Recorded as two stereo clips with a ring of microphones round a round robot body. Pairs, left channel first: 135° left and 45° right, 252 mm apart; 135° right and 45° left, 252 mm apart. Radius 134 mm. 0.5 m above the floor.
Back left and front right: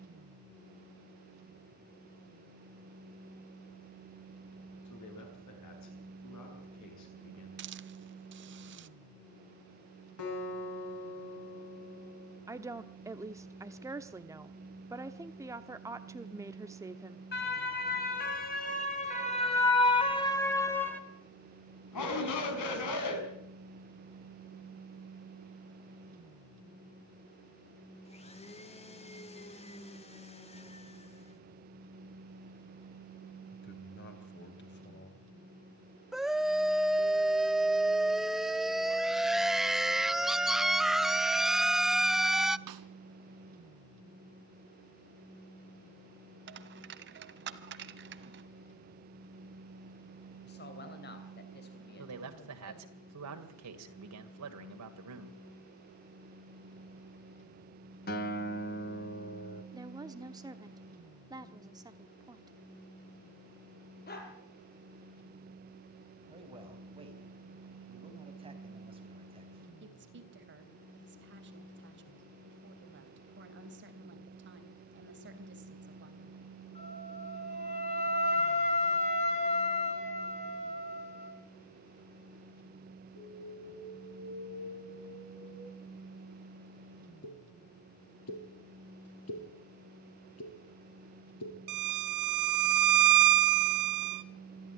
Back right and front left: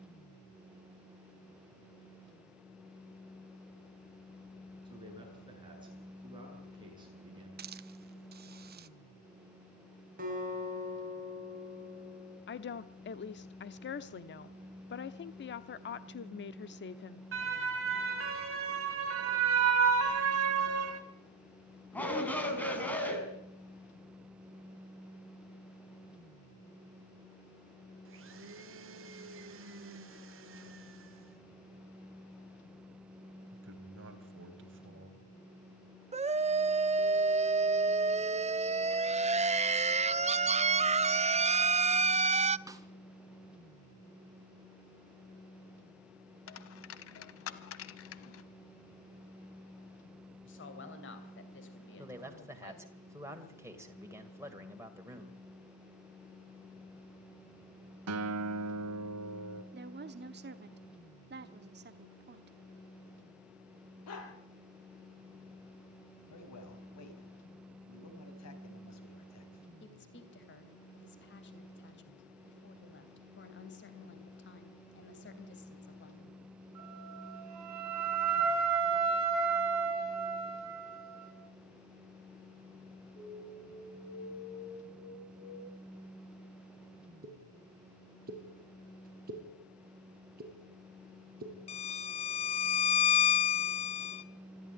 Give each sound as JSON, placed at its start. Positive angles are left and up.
{"t": 4.8, "sound": "a man speaking", "azimuth_deg": 120, "distance_m": 9.5}
{"t": 7.6, "sound": "a hiss", "azimuth_deg": -5, "distance_m": 0.9}
{"t": 10.2, "sound": "a guitar", "azimuth_deg": 105, "distance_m": 6.5}
{"t": 12.5, "sound": "a woman speaking", "azimuth_deg": -120, "distance_m": 0.8}
{"t": 17.3, "sound": "a siren", "azimuth_deg": 85, "distance_m": 5.0}
{"t": 21.9, "sound": "a shout", "azimuth_deg": 140, "distance_m": 5.5}
{"t": 28.1, "sound": "a blender", "azimuth_deg": 70, "distance_m": 1.7}
{"t": 33.5, "sound": "a man speaking", "azimuth_deg": 85, "distance_m": 3.5}
{"t": 36.1, "sound": "a scream", "azimuth_deg": 40, "distance_m": 0.7}
{"t": 42.7, "sound": "a snare drum", "azimuth_deg": -35, "distance_m": 1.4}
{"t": 46.5, "sound": "a dropped coin", "azimuth_deg": -95, "distance_m": 1.2}
{"t": 50.4, "sound": "a man speaking", "azimuth_deg": -175, "distance_m": 3.0}
{"t": 52.0, "sound": "a man speaking", "azimuth_deg": -35, "distance_m": 2.0}
{"t": 58.1, "sound": "a guitar", "azimuth_deg": 80, "distance_m": 1.5}
{"t": 59.7, "sound": "a woman speaking", "azimuth_deg": 25, "distance_m": 1.1}
{"t": 64.1, "sound": "a dog barking", "azimuth_deg": -170, "distance_m": 4.0}
{"t": 66.3, "sound": "a man speaking", "azimuth_deg": -115, "distance_m": 4.5}
{"t": 69.8, "sound": "a woman speaking", "azimuth_deg": -90, "distance_m": 3.5}
{"t": 76.8, "sound": "a flute", "azimuth_deg": 70, "distance_m": 5.5}
{"t": 83.2, "sound": "an alarm", "azimuth_deg": 160, "distance_m": 9.5}
{"t": 87.2, "sound": "a pop", "azimuth_deg": 100, "distance_m": 4.5}
{"t": 91.7, "sound": "a violin", "azimuth_deg": -70, "distance_m": 0.8}